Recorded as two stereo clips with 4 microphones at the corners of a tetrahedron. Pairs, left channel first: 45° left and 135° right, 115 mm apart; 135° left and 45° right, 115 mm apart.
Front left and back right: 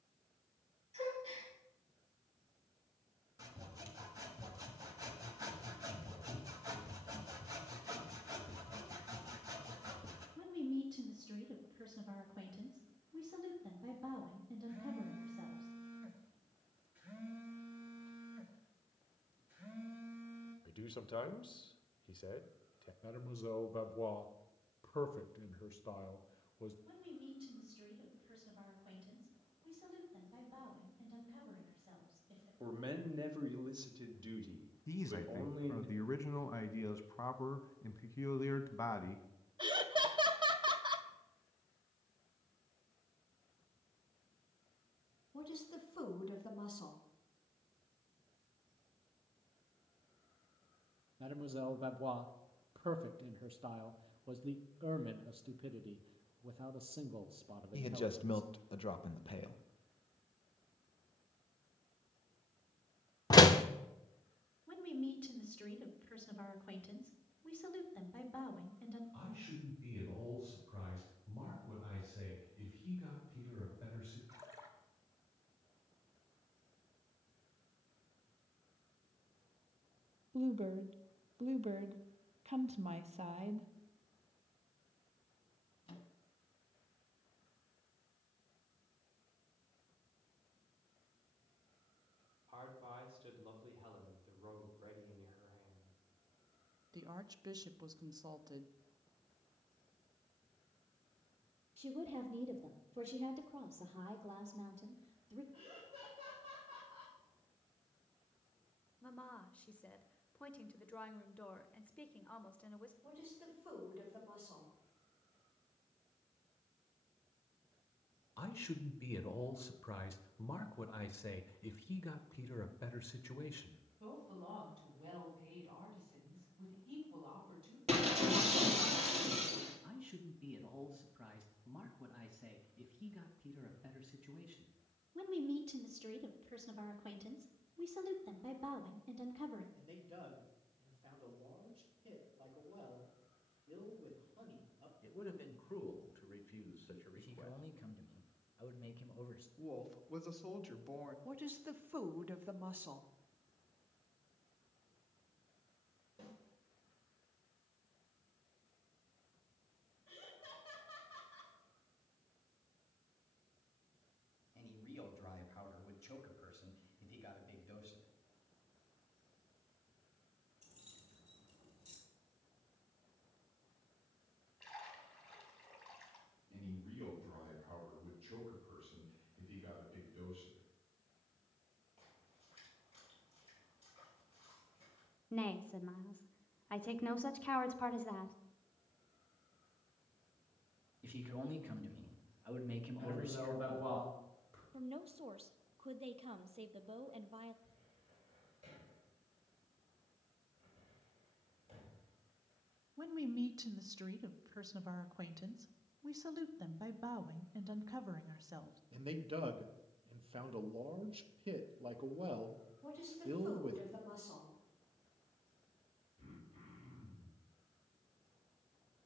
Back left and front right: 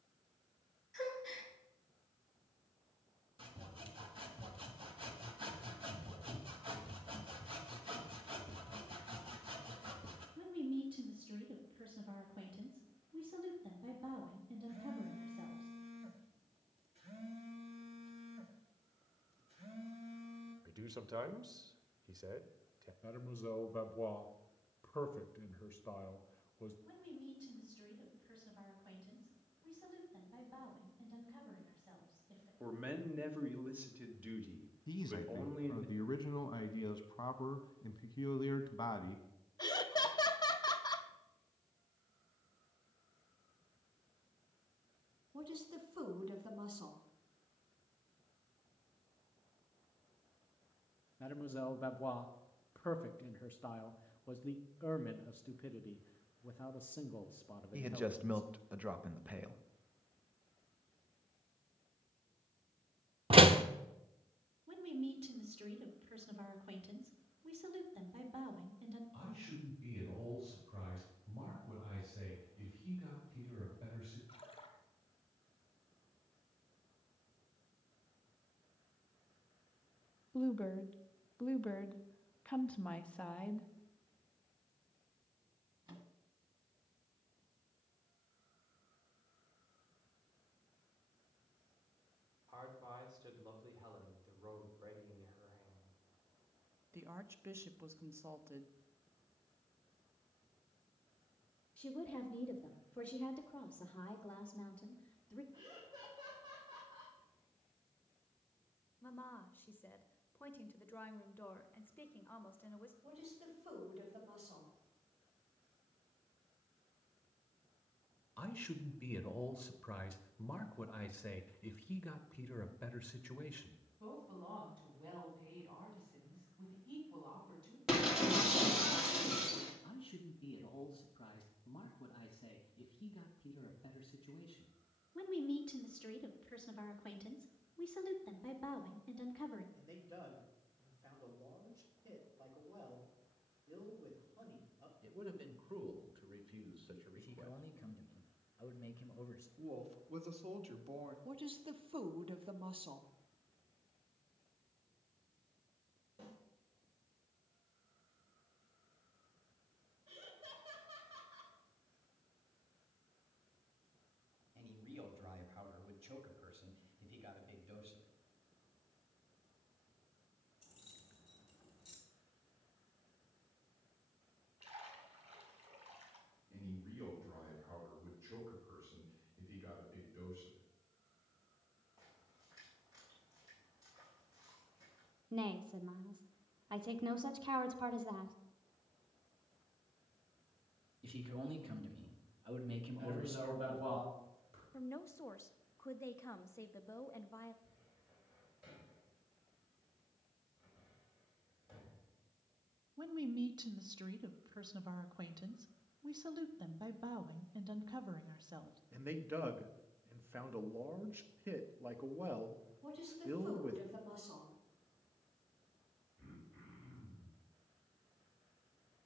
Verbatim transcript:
When we meet in the street a person of our acquaintance, we salute them by bowing and uncovering ourselves. I do sometimes, he said. Mademoiselle Vaubois, perfect in her style, was... When we meet in the street a person of our acquaintance, we salute them by bowing and uncovering ourselves. If the... For men never elicited duty. These, I think, only... are the original ideas proper and peculiar to body. What is the food of the muscle? Mademoiselle Vaubois, perfect in her style, was the ermine of stupidity, without a single spot of intelligence. He had just milked a drop in the pail. When we meet in the street a person of our acquaintance, we salute them by bowing and... Un- I shouldn't be at all surprised. Mark what I say. If he got Peter a better suit... Bluebird, bluebird, come to my side. Hard by stood lovely Helen, the robe ready in her hand. The Archbishop was consulted. She would have need of them, for she had to cross a high glass mountain, three... Mamma, she said, pointing to the drawing-room door and speaking almost in a whisper. What is the food of the muscle? I shouldn't be at all surprised. Mark what I say. If he got Peter a better situation. Both belong to well-paid artisans with equal opportunity. I shouldn't be at all surprised. Mark what I say. If he got Peter a better situation. When we meet in the street a person of our acquaintance, we salute them by bowing and uncovering. And they dug and found a large pit like a well, filled with honey up. It would have been cruel to refuse such a request. If he could only come to me, I would make him overseer. Wolfe was a soldier born. What is the food of the muscle? Any real dry powder would choke a person if he got a big dose of it. Any real dry powder would choke a person if he got a big dose of it. Nay, said Miles, I take no such coward's part as that. If he could only come to me, I would make him overseer. From no source could they come save the bow and violence. When we meet in the street a person of our acquaintance, we salute them by bowing and uncovering ourselves. And they dug and found a large pit like a well, what is the filled food with of the muscle?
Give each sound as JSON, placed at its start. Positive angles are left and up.
{"t": 0.9, "sound": "a gasp", "azimuth_deg": -135, "distance_m": 2.0}
{"t": 3.4, "sound": "sawing", "azimuth_deg": -80, "distance_m": 1.5}
{"t": 10.4, "sound": "a woman speaking", "azimuth_deg": -80, "distance_m": 1.4}
{"t": 14.7, "sound": "a phone buzzing", "azimuth_deg": -60, "distance_m": 1.5}
{"t": 20.6, "sound": "a man speaking", "azimuth_deg": 5, "distance_m": 0.6}
{"t": 23.0, "sound": "a man speaking", "azimuth_deg": 75, "distance_m": 0.6}
{"t": 26.9, "sound": "a woman speaking", "azimuth_deg": -95, "distance_m": 5.0}
{"t": 32.6, "sound": "a man speaking", "azimuth_deg": -110, "distance_m": 1.1}
{"t": 34.9, "sound": "a man speaking", "azimuth_deg": 100, "distance_m": 0.7}
{"t": 39.6, "sound": "laughter", "azimuth_deg": 180, "distance_m": 0.7}
{"t": 45.3, "sound": "a woman speaking", "azimuth_deg": 0, "distance_m": 1.4}
{"t": 51.2, "sound": "a man speaking", "azimuth_deg": -155, "distance_m": 0.6}
{"t": 57.7, "sound": "a man speaking", "azimuth_deg": 30, "distance_m": 0.6}
{"t": 63.3, "sound": "a door slam", "azimuth_deg": -10, "distance_m": 0.5}
{"t": 64.7, "sound": "a woman speaking", "azimuth_deg": -30, "distance_m": 1.6}
{"t": 69.1, "sound": "a man speaking", "azimuth_deg": -70, "distance_m": 3.5}
{"t": 74.3, "sound": "a splash", "azimuth_deg": 170, "distance_m": 1.3}
{"t": 80.3, "sound": "a woman speaking", "azimuth_deg": -145, "distance_m": 0.7}
{"t": 85.9, "sound": "a microwave", "azimuth_deg": 5, "distance_m": 1.1}
{"t": 92.5, "sound": "a man speaking", "azimuth_deg": -95, "distance_m": 2.0}
{"t": 96.9, "sound": "a woman speaking", "azimuth_deg": -100, "distance_m": 0.5}
{"t": 101.8, "sound": "a woman speaking", "azimuth_deg": -145, "distance_m": 1.6}
{"t": 105.5, "sound": "laughter", "azimuth_deg": -95, "distance_m": 1.8}
{"t": 109.0, "sound": "a woman speaking", "azimuth_deg": 105, "distance_m": 0.7}
{"t": 113.0, "sound": "a woman speaking", "azimuth_deg": -60, "distance_m": 4.5}
{"t": 118.4, "sound": "a man speaking", "azimuth_deg": 75, "distance_m": 0.6}
{"t": 124.0, "sound": "a woman speaking", "azimuth_deg": -90, "distance_m": 4.5}
{"t": 127.9, "sound": "breaking glass", "azimuth_deg": -130, "distance_m": 2.5}
{"t": 129.8, "sound": "a man speaking", "azimuth_deg": 145, "distance_m": 1.3}
{"t": 135.2, "sound": "a woman speaking", "azimuth_deg": -145, "distance_m": 1.7}
{"t": 139.7, "sound": "a man speaking", "azimuth_deg": -100, "distance_m": 3.0}
{"t": 145.0, "sound": "a man speaking", "azimuth_deg": -20, "distance_m": 1.2}
{"t": 147.2, "sound": "a man speaking", "azimuth_deg": 90, "distance_m": 0.7}
{"t": 149.6, "sound": "a woman speaking", "azimuth_deg": -45, "distance_m": 1.2}
{"t": 151.2, "sound": "a woman speaking", "azimuth_deg": -65, "distance_m": 0.8}
{"t": 156.2, "sound": "a snare drum", "azimuth_deg": -85, "distance_m": 4.5}
{"t": 160.1, "sound": "laughter", "azimuth_deg": -25, "distance_m": 2.0}
{"t": 164.6, "sound": "a man speaking", "azimuth_deg": -20, "distance_m": 1.7}
{"t": 170.6, "sound": "keys jangling", "azimuth_deg": -130, "distance_m": 3.0}
{"t": 174.6, "sound": "a splash", "azimuth_deg": -35, "distance_m": 1.9}
{"t": 176.5, "sound": "a man speaking", "azimuth_deg": -110, "distance_m": 3.0}
{"t": 182.0, "sound": "a splash", "azimuth_deg": -105, "distance_m": 4.5}
{"t": 185.3, "sound": "a woman speaking", "azimuth_deg": -30, "distance_m": 0.7}
{"t": 191.0, "sound": "a man speaking", "azimuth_deg": -65, "distance_m": 1.4}
{"t": 193.0, "sound": "a man speaking", "azimuth_deg": -60, "distance_m": 5.0}
{"t": 194.7, "sound": "a woman speaking", "azimuth_deg": -160, "distance_m": 0.7}
{"t": 197.6, "sound": "a cupboard door", "azimuth_deg": -120, "distance_m": 4.0}
{"t": 203.0, "sound": "a woman speaking", "azimuth_deg": -85, "distance_m": 0.7}
{"t": 208.9, "sound": "a man speaking", "azimuth_deg": -110, "distance_m": 0.8}
{"t": 212.8, "sound": "a woman speaking", "azimuth_deg": -70, "distance_m": 5.0}
{"t": 216.2, "sound": "throat clearing", "azimuth_deg": -115, "distance_m": 4.5}